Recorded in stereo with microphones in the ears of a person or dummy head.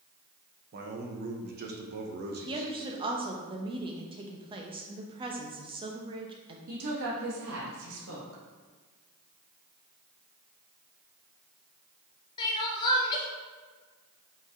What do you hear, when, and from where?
0.7 s a man speaking: 60° right (ahead or behind), 0.7 m
2.5 s a woman speaking: 30° right (ahead or behind), 0.5 m
6.7 s a woman speaking: 85° right, 1.4 m
12.4 s crying: 30° left (ahead or behind), 0.5 m